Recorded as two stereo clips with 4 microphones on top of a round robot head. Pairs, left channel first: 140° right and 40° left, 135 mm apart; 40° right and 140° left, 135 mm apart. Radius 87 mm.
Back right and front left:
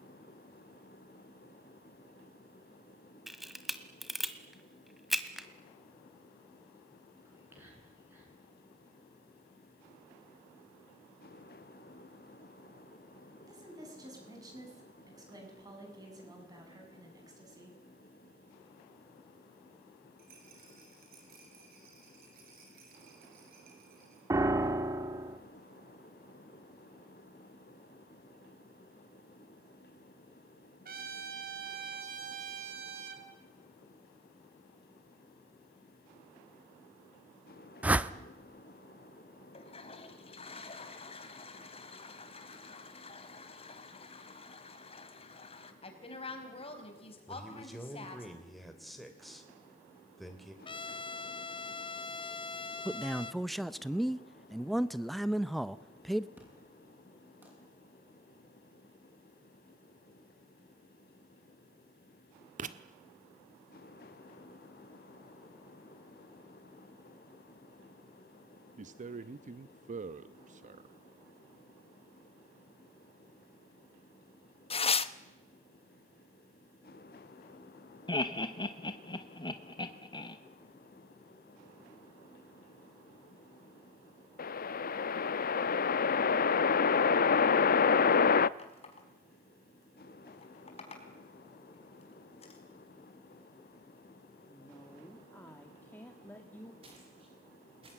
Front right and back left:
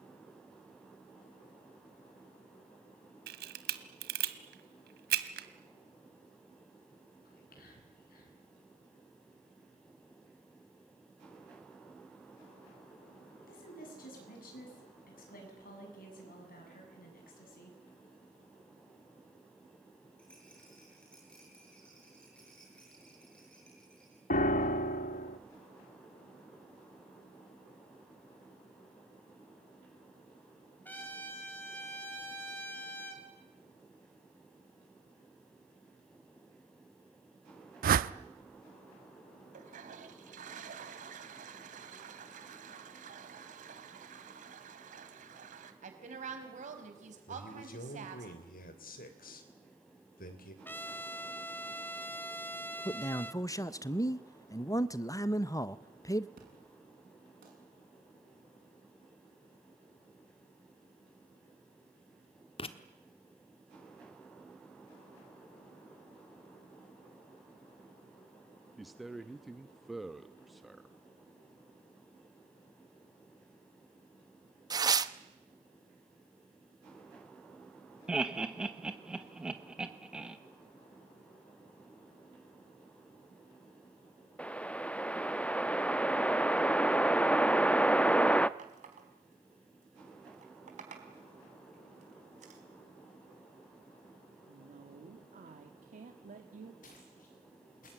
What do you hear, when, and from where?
3.3 s a camera shutter: 130° left, 1.5 m
7.2 s whispering: 35° right, 8.5 m
13.5 s a woman speaking: 25° right, 7.5 m
20.2 s a rattle: 40° left, 9.5 m
24.3 s a piano: 25° right, 1.4 m
30.9 s a trumpet: 35° left, 6 m
37.8 s a whoosh: 120° left, 0.7 m
39.5 s a toilet flushing: 170° left, 2 m
45.8 s a woman speaking: 170° left, 5 m
47.3 s a man speaking: 50° right, 3 m
50.6 s a trumpet: 110° right, 0.9 m
52.9 s a man speaking: 50° right, 0.7 m
56.4 s an explosion: 115° left, 8.5 m
62.6 s writing: 10° left, 1.3 m
68.8 s a man speaking: 50° left, 0.7 m
74.7 s tearing paper: 165° right, 1.1 m
78.1 s laughter: 140° right, 1.2 m
84.4 s a whoosh: 120° right, 0.6 m
88.6 s a running tap: 175° left, 4 m
94.5 s a woman speaking: 145° left, 2 m
96.8 s footsteps: 10° right, 7.5 m